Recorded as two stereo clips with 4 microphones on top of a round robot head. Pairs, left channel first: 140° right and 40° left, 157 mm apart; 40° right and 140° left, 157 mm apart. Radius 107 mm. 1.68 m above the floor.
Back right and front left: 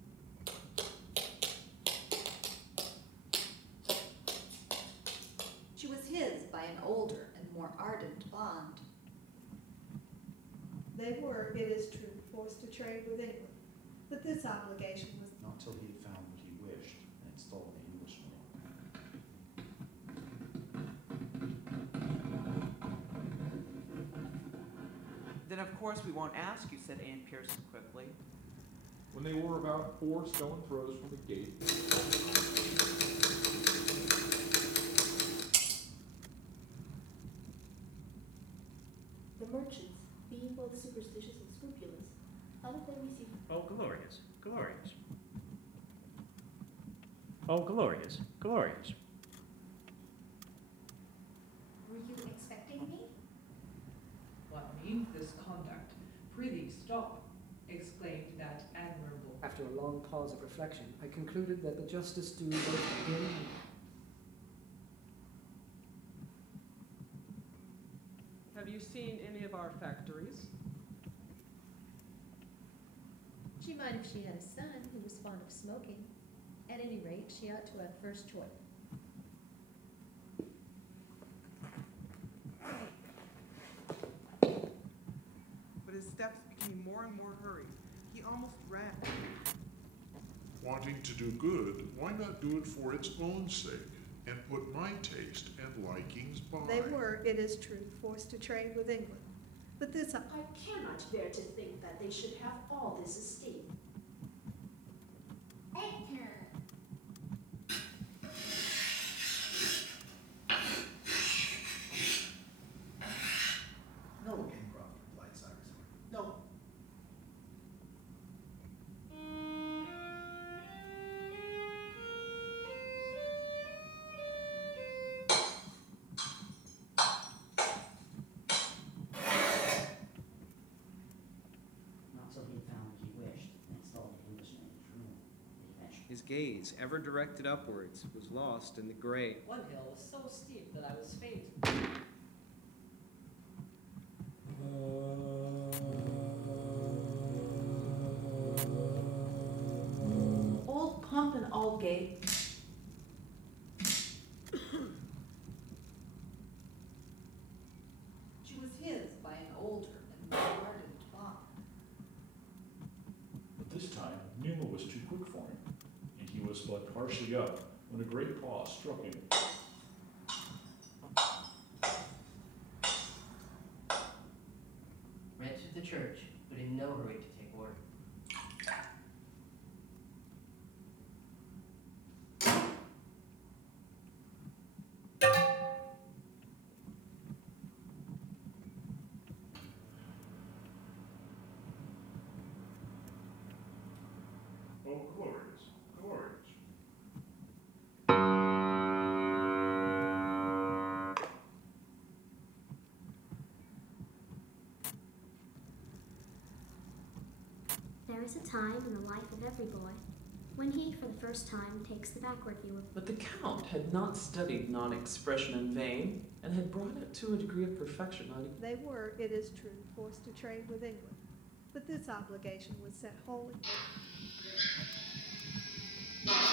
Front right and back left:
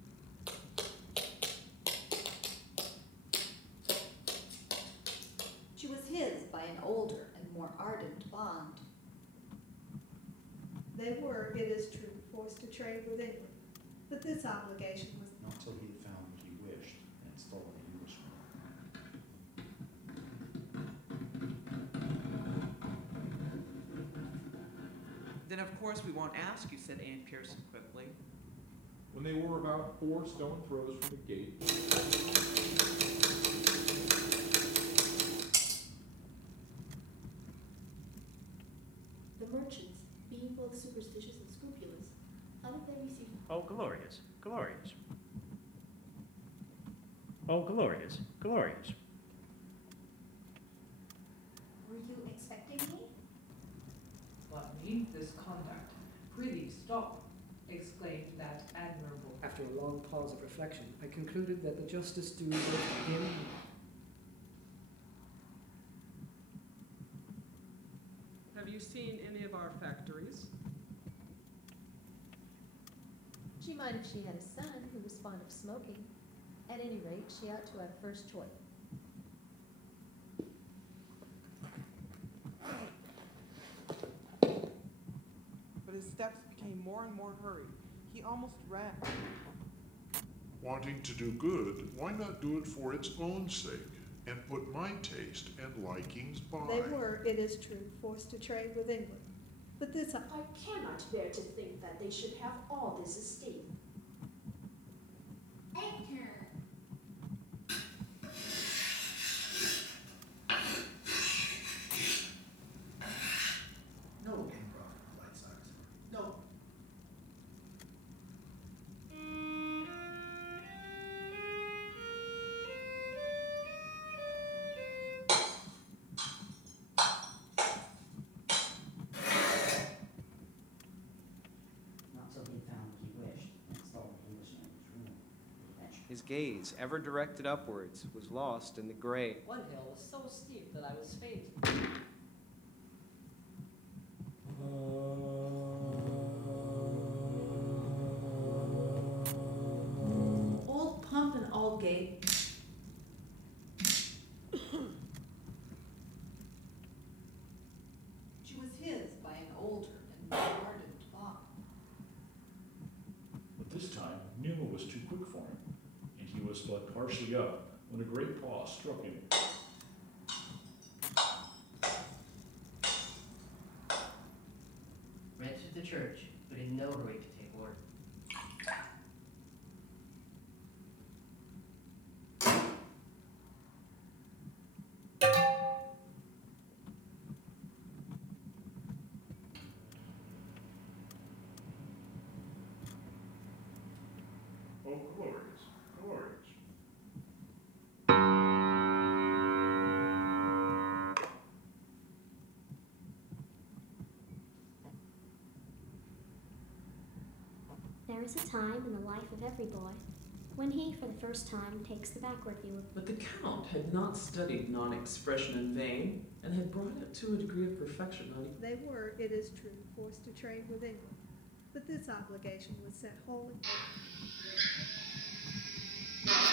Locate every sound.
0.5 s footsteps: 60° left, 2 m; by 5.5 s 70° right, 3 m
5.8 s a woman speaking: 15° left, 3.5 m
10.9 s a woman speaking: 90° right, 3 m
15.4 s a man speaking: 100° left, 3.5 m
18.5 s cutlery clinking: 40° right, 1.5 m
25.4 s a woman speaking: 115° left, 1.2 m
29.1 s a man speaking: 100° left, 1.1 m
31.6 s ticking: 165° right, 1.2 m
35.5 s breaking glass: 80° left, 0.9 m
39.4 s a woman speaking: 140° left, 3.5 m
43.5 s a man speaking: 130° right, 1.0 m
47.5 s a man speaking: 10° right, 0.5 m
51.8 s a woman speaking: 105° right, 6 m
54.5 s a woman speaking: 105° right, 5.5 m
59.4 s a man speaking: 105° left, 1.7 m
62.5 s an explosion: 115° right, 5 m
68.5 s a woman speaking: 135° left, 1.1 m
73.6 s a woman speaking: 105° right, 1.6 m
80.4 s a zipper: 160° left, 0.5 m
85.8 s a woman speaking: 160° right, 0.8 m
89.0 s a gunshot: 110° right, 3 m
90.6 s a man speaking: 55° left, 1.6 m
96.6 s a woman speaking: 20° left, 1.1 m
100.3 s a woman speaking: 150° right, 5.5 m
105.7 s a child speaking: 65° right, 2.5 m
107.7 s writing: 95° right, 6 m
114.2 s a man speaking: 130° left, 4.5 m
119.1 s a violin: 165° left, 1.3 m
125.3 s hammering: 165° right, 5 m
129.1 s dishes clattering: 60° right, 2.5 m
132.1 s a man speaking: 105° right, 5.5 m
136.1 s a man speaking: 130° right, 0.7 m
139.4 s a man speaking: 100° right, 3 m
141.6 s a gunshot: 55° right, 0.7 m
144.4 s singing: 120° right, 2.5 m
150.7 s a woman speaking: 135° left, 3 m
152.2 s dripping: 145° left, 1.4 m
154.5 s a cough: 160° right, 0.6 m
158.4 s a woman speaking: 85° right, 6 m
160.3 s knocking: 140° right, 6.5 m
163.6 s a man speaking: 95° left, 2.5 m
169.3 s hammering: 60° right, 5.5 m
175.4 s a man speaking: 90° right, 5.5 m
178.3 s dripping: 40° left, 1.9 m
182.4 s a door slam: 110° right, 5.5 m
185.2 s an alarm: 160° right, 5 m
189.6 s a microwave: 110° left, 3.5 m
194.8 s a man speaking: 165° right, 3 m
198.1 s a piano: 130° left, 0.6 m
201.2 s a splash: 125° left, 0.6 m
208.1 s a woman speaking: 165° right, 1.1 m
212.9 s a woman speaking: 50° right, 3 m
218.6 s a woman speaking: 55° right, 0.6 m
223.6 s a drill: 160° left, 2.5 m